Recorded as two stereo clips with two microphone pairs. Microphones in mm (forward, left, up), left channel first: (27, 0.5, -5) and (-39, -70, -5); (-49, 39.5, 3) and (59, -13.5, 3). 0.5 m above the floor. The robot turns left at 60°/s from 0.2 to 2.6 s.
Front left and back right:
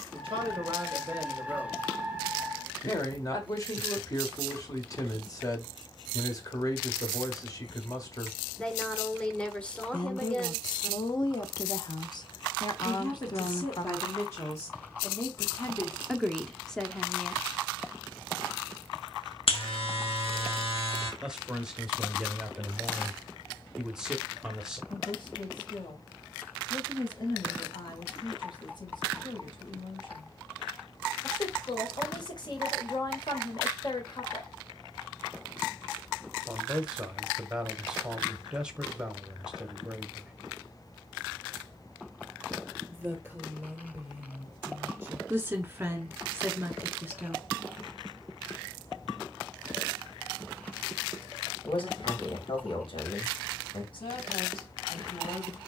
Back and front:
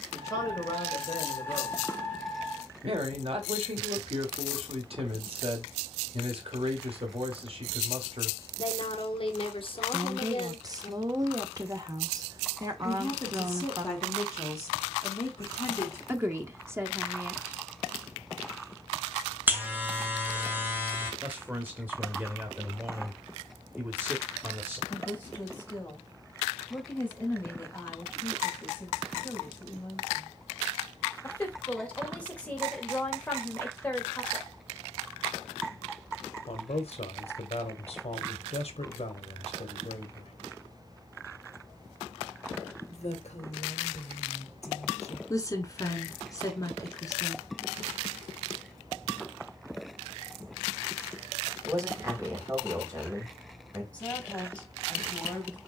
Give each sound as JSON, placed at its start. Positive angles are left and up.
{"t": 0.1, "sound": "a man speaking", "azimuth_deg": -140, "distance_m": 2.5}
{"t": 2.8, "sound": "a man speaking", "azimuth_deg": 0, "distance_m": 1.6}
{"t": 8.6, "sound": "a woman speaking", "azimuth_deg": 125, "distance_m": 1.2}
{"t": 9.9, "sound": "a woman speaking", "azimuth_deg": 25, "distance_m": 1.0}
{"t": 12.8, "sound": "a woman speaking", "azimuth_deg": 95, "distance_m": 1.6}
{"t": 16.1, "sound": "a woman speaking", "azimuth_deg": -35, "distance_m": 0.7}
{"t": 19.5, "sound": "a buzzer", "azimuth_deg": 45, "distance_m": 1.7}
{"t": 21.2, "sound": "a man speaking", "azimuth_deg": -65, "distance_m": 1.0}
{"t": 24.9, "sound": "a woman speaking", "azimuth_deg": 80, "distance_m": 3.0}
{"t": 31.2, "sound": "a woman speaking", "azimuth_deg": 75, "distance_m": 2.0}
{"t": 36.5, "sound": "a man speaking", "azimuth_deg": 150, "distance_m": 1.2}
{"t": 42.9, "sound": "a woman speaking", "azimuth_deg": 155, "distance_m": 1.9}
{"t": 45.3, "sound": "a woman speaking", "azimuth_deg": -175, "distance_m": 1.4}
{"t": 51.6, "sound": "a man speaking", "azimuth_deg": 35, "distance_m": 2.5}
{"t": 53.9, "sound": "a woman speaking", "azimuth_deg": 75, "distance_m": 3.5}